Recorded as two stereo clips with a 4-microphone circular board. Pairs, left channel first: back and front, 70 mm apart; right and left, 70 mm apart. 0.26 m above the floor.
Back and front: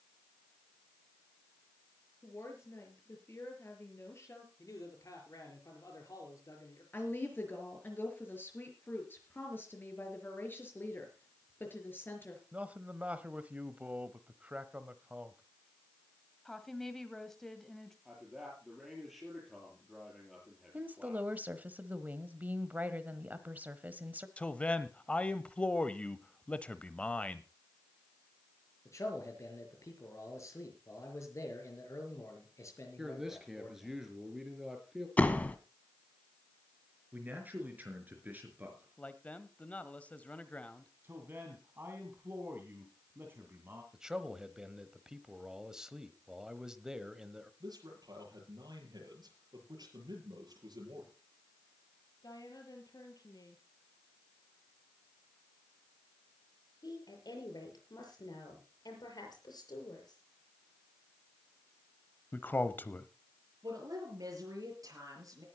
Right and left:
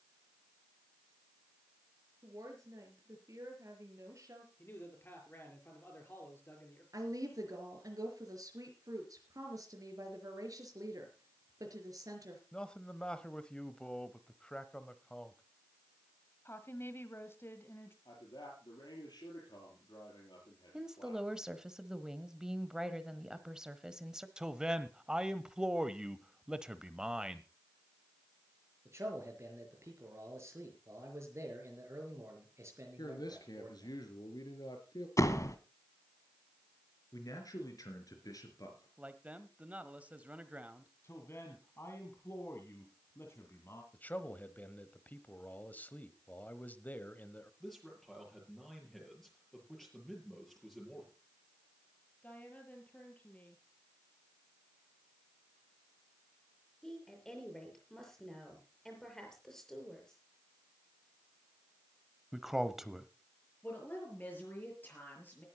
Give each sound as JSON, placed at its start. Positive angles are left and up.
{"t": 2.2, "sound": "a woman speaking", "azimuth_deg": 130, "distance_m": 5.5}
{"t": 4.6, "sound": "a man speaking", "azimuth_deg": -145, "distance_m": 5.0}
{"t": 6.9, "sound": "a woman speaking", "azimuth_deg": 120, "distance_m": 4.5}
{"t": 12.5, "sound": "a man speaking", "azimuth_deg": -35, "distance_m": 1.1}
{"t": 16.4, "sound": "a woman speaking", "azimuth_deg": -100, "distance_m": 1.8}
{"t": 18.1, "sound": "a man speaking", "azimuth_deg": -85, "distance_m": 6.0}
{"t": 20.7, "sound": "a woman speaking", "azimuth_deg": 20, "distance_m": 1.3}
{"t": 24.4, "sound": "a man speaking", "azimuth_deg": 150, "distance_m": 0.9}
{"t": 28.9, "sound": "a man speaking", "azimuth_deg": 140, "distance_m": 5.5}
{"t": 33.0, "sound": "a man speaking", "azimuth_deg": -85, "distance_m": 3.5}
{"t": 35.2, "sound": "a door slam", "azimuth_deg": -115, "distance_m": 1.1}
{"t": 37.1, "sound": "a man speaking", "azimuth_deg": -65, "distance_m": 4.0}
{"t": 39.0, "sound": "a man speaking", "azimuth_deg": 135, "distance_m": 1.3}
{"t": 41.0, "sound": "a man speaking", "azimuth_deg": -50, "distance_m": 2.5}
{"t": 43.9, "sound": "a man speaking", "azimuth_deg": -70, "distance_m": 1.1}
{"t": 47.6, "sound": "a man speaking", "azimuth_deg": -5, "distance_m": 6.0}
{"t": 52.2, "sound": "a woman speaking", "azimuth_deg": -155, "distance_m": 4.5}
{"t": 56.8, "sound": "a woman speaking", "azimuth_deg": -175, "distance_m": 6.5}
{"t": 62.3, "sound": "a man speaking", "azimuth_deg": 175, "distance_m": 1.0}
{"t": 63.6, "sound": "a woman speaking", "azimuth_deg": -25, "distance_m": 6.0}